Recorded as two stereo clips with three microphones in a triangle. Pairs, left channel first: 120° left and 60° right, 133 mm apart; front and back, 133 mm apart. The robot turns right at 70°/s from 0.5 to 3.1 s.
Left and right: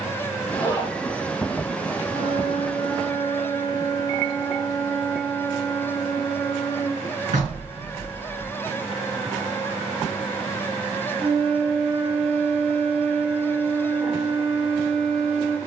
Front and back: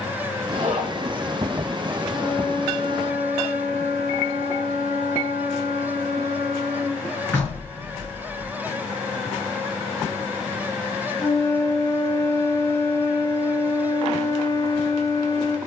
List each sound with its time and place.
0.5 s a zipper: 160° left, 0.9 m; by 1.0 s 170° right, 0.9 m
2.1 s a flute: 125° left, 1.3 m; by 7.0 s 165° right, 1.3 m
7.3 s knocking: 75° right, 1.9 m
11.2 s a flute: 55° right, 0.6 m